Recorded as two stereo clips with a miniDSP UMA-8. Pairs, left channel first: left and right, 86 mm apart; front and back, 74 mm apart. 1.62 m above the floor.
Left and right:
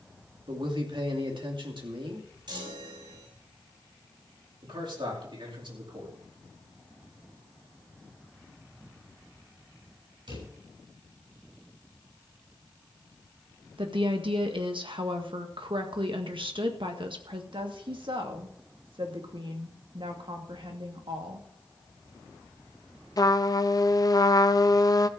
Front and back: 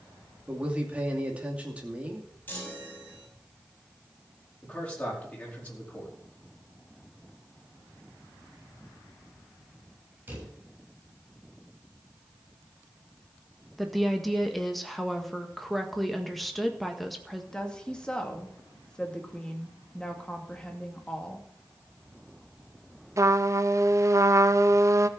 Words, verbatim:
But will he pay any attention to me? The car stopped at the entrance of the court. That the idea is, however, correctly understood by those present. Does he so? Said the queen, now comprehending all.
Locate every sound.
0.5 s a man speaking: 105° right, 2.5 m
2.5 s a chime: 65° right, 5 m
4.6 s a man speaking: 70° right, 4.5 m
10.3 s a drawer: 115° right, 7 m
13.8 s a woman speaking: 90° right, 1.7 m
17.5 s a woman speaking: 80° right, 2 m
23.2 s a trumpet: 135° left, 0.6 m